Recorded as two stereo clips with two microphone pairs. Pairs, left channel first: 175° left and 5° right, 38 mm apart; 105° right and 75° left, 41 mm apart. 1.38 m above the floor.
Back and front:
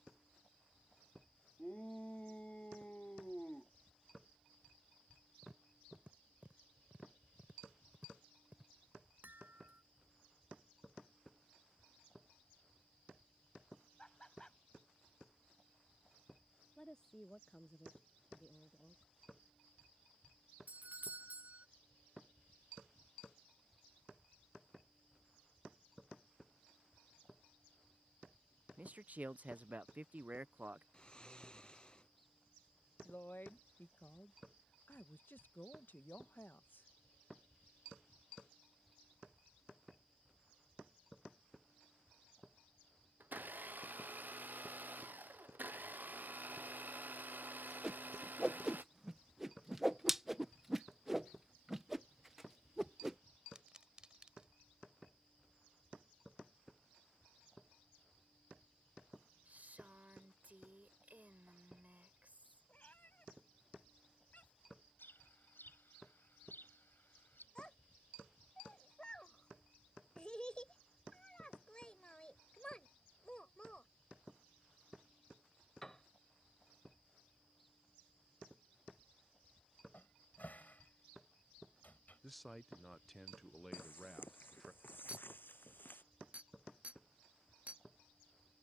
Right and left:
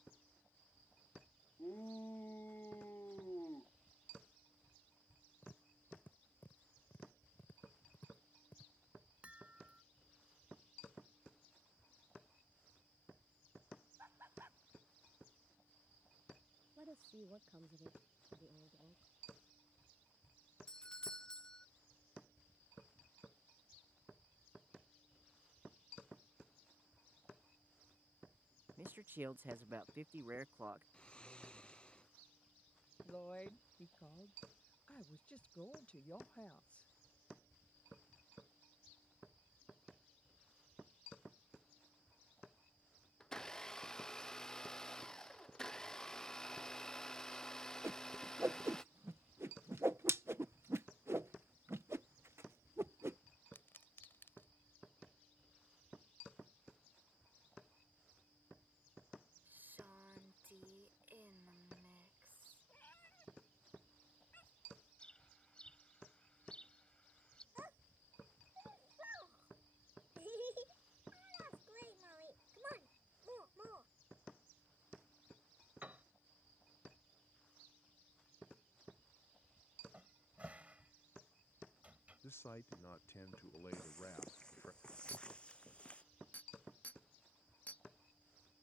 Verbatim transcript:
Ooh. Let us see what comes of it, said the old oak. Mister Childs has about fifty rare clock. Lloyd, he called, I was just going to your house. In the mix. That's great, Molly. Come on, more, more. This sight did not tend to allay the wrath.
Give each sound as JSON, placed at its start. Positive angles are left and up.
{"t": 1.6, "sound": "a shout", "azimuth_deg": -135}
{"t": 5.4, "sound": "tapping", "azimuth_deg": -65}
{"t": 9.2, "sound": "a chime", "azimuth_deg": 15}
{"t": 14.0, "sound": "laughter", "azimuth_deg": 100}
{"t": 16.8, "sound": "a woman speaking", "azimuth_deg": 105}
{"t": 20.7, "sound": "a doorbell", "azimuth_deg": -40}
{"t": 28.8, "sound": "a man speaking", "azimuth_deg": 35}
{"t": 30.9, "sound": "snoring", "azimuth_deg": -145}
{"t": 33.0, "sound": "a woman speaking", "azimuth_deg": -165}
{"t": 43.2, "sound": "a blender", "azimuth_deg": -35}
{"t": 47.8, "sound": "a whoosh", "azimuth_deg": 75}
{"t": 53.5, "sound": "a pop", "azimuth_deg": -75}
{"t": 59.5, "sound": "a woman speaking", "azimuth_deg": 35}
{"t": 62.7, "sound": "a cat meowing", "azimuth_deg": -145}
{"t": 65.0, "sound": "a bird", "azimuth_deg": -175}
{"t": 67.5, "sound": "a child speaking", "azimuth_deg": 110}
{"t": 75.8, "sound": "a piano", "azimuth_deg": 95}
{"t": 79.9, "sound": "a cupboard door", "azimuth_deg": 135}
{"t": 82.2, "sound": "a man speaking", "azimuth_deg": -100}
{"t": 83.7, "sound": "footsteps", "azimuth_deg": 180}
{"t": 85.1, "sound": "a clink", "azimuth_deg": -55}